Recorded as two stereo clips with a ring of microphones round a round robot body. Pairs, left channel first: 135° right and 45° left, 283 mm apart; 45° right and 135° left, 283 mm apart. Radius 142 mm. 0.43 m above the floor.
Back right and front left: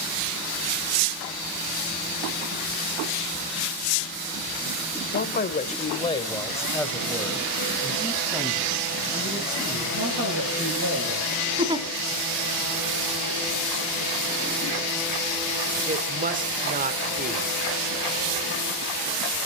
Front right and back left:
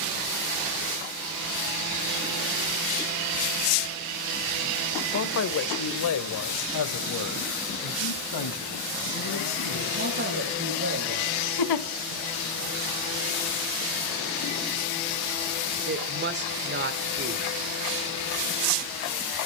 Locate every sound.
5.1 s a man speaking: 85° right, 1.4 m; by 9.9 s 30° right, 3 m
10.0 s a man speaking: 80° left, 9.5 m
11.6 s a giggle: 30° right, 1.2 m
15.9 s a woman speaking: 95° left, 1.5 m